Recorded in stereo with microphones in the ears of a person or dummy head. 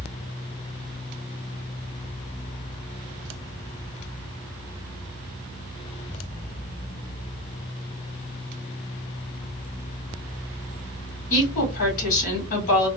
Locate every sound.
11.3 s a woman speaking: 50° left (ahead or behind), 2.5 m